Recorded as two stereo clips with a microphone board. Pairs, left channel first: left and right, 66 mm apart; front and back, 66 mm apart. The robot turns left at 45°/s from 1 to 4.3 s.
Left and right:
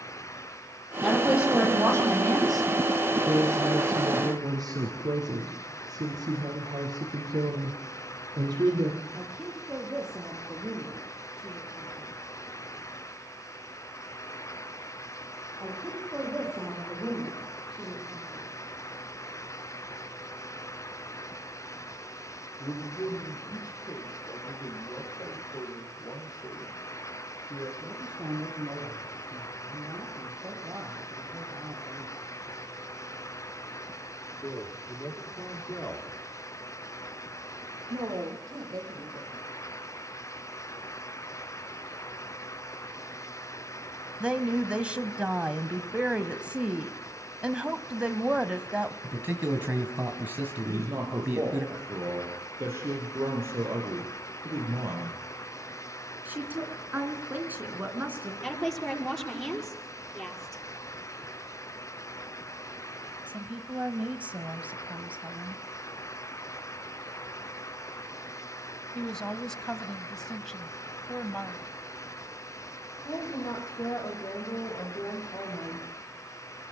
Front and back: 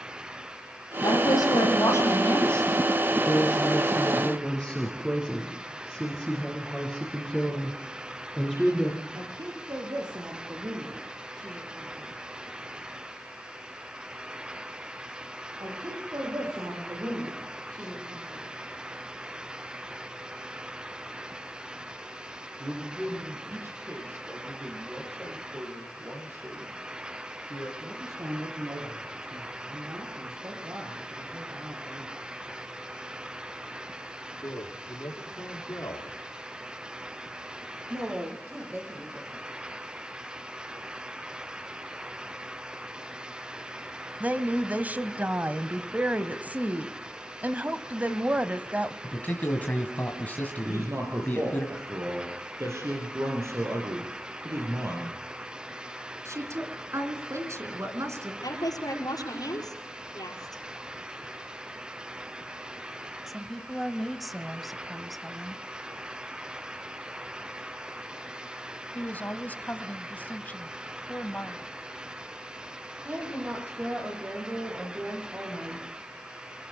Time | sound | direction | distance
1.0 | a woman speaking | straight ahead | 9 m
3.2 | a woman speaking | 55° right | 5 m
9.1 | a woman speaking | 165° right | 4.5 m
15.6 | a woman speaking | 170° right | 8.5 m
22.6 | a man speaking | 125° left | 9 m
27.8 | a man speaking | 155° right | 6 m
34.4 | a man speaking | 30° left | 6 m
37.9 | a woman speaking | 115° right | 7 m
44.2 | a woman speaking | 145° right | 1.1 m
49.0 | a man speaking | 50° right | 2 m
50.6 | a man speaking | 140° right | 5.5 m
56.2 | a woman speaking | 150° right | 3.5 m
58.4 | a woman speaking | 5° left | 6.5 m
63.3 | a woman speaking | 95° right | 1.2 m
69.0 | a woman speaking | 20° left | 1.1 m
73.0 | a woman speaking | 125° left | 9.5 m